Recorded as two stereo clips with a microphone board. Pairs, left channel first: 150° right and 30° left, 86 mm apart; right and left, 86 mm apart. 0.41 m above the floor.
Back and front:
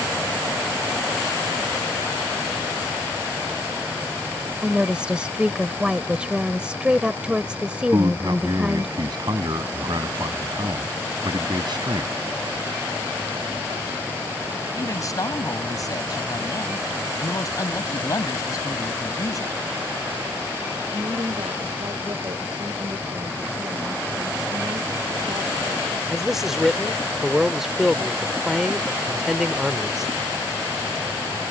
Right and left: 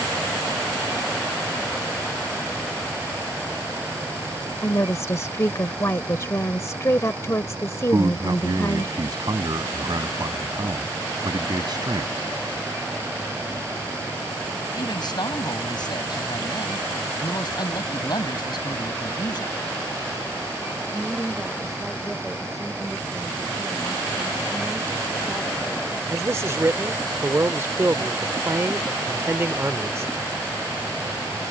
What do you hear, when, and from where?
4.6 s a woman speaking: 45° right
7.9 s a man speaking: 60° left
14.8 s a man speaking: 110° right
20.9 s a woman speaking: straight ahead
26.1 s a man speaking: 110° left